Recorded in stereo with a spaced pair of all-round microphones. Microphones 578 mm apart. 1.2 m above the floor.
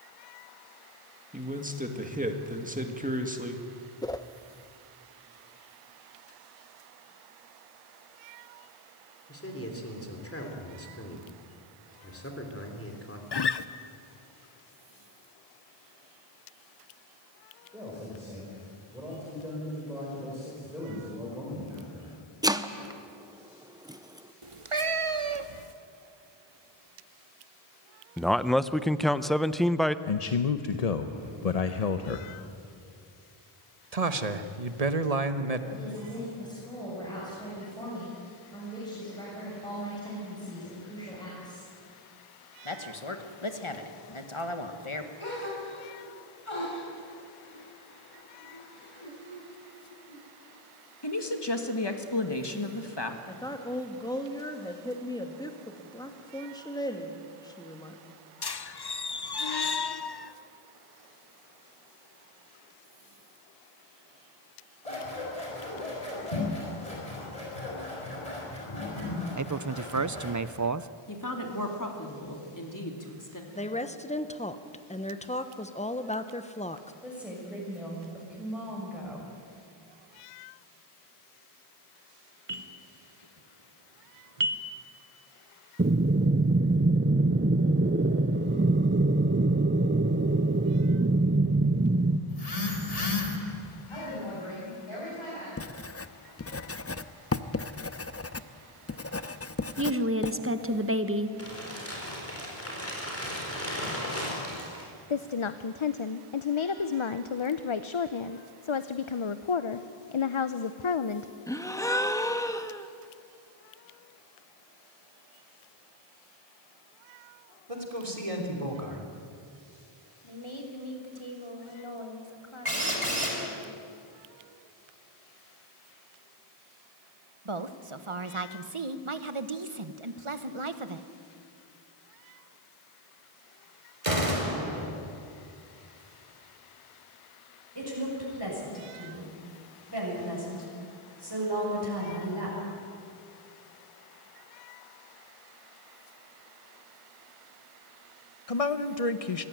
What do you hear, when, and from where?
1.3 s a man speaking: 15° right (ahead or behind), 2.0 m
4.0 s a whoosh: 5° left (ahead or behind), 0.6 m
9.3 s a man speaking: 20° left (ahead or behind), 3 m
13.3 s a guitar: 45° left (ahead or behind), 0.6 m
17.7 s a man speaking: 5° right (ahead or behind), 5.5 m
22.4 s chopping: 5° right (ahead or behind), 0.7 m
24.4 s a cat meowing: 55° right (ahead or behind), 0.9 m
28.2 s a man speaking: centre (ahead or behind), 0.5 m
30.1 s a man speaking: 85° left, 0.9 m
33.9 s a man speaking: 80° right, 1.2 m
35.7 s a woman speaking: 5° left (ahead or behind), 6.5 m
42.6 s a man speaking: 55° left (ahead or behind), 1.7 m
45.2 s a gasp: 50° left (ahead or behind), 6.5 m
51.0 s a woman speaking: 40° left (ahead or behind), 1.9 m
53.3 s a woman speaking: 5° left (ahead or behind), 2 m
58.4 s a squeak: 40° left (ahead or behind), 0.7 m
64.8 s scissors: 80° left, 5.5 m
69.3 s a man speaking: 30° right (ahead or behind), 0.5 m
71.1 s a woman speaking: 30° left (ahead or behind), 2.5 m
73.5 s a woman speaking: 10° left (ahead or behind), 1.1 m
77.0 s a woman speaking: centre (ahead or behind), 6 m
82.5 s a bell: 60° right (ahead or behind), 1.2 m
85.8 s breathing: 20° right (ahead or behind), 0.5 m
92.3 s a phone buzzing: 80° left, 2 m
93.9 s a woman speaking: 50° left (ahead or behind), 7 m
95.6 s writing: 25° left (ahead or behind), 0.6 m
99.8 s a woman speaking: 20° right (ahead or behind), 1.0 m
101.4 s crumpling: 25° left (ahead or behind), 5 m
105.1 s a woman speaking: 50° left (ahead or behind), 0.7 m
111.5 s a gasp: 5° left (ahead or behind), 0.9 m
117.7 s a man speaking: 65° right (ahead or behind), 3 m
120.2 s a woman speaking: 50° left (ahead or behind), 3 m
122.7 s a drill: 60° right (ahead or behind), 5 m
127.5 s a woman speaking: 55° right (ahead or behind), 1.1 m
134.0 s a gunshot: 60° right (ahead or behind), 3.5 m
137.8 s a woman speaking: 40° right (ahead or behind), 7.5 m
148.5 s a woman speaking: 65° left (ahead or behind), 1.1 m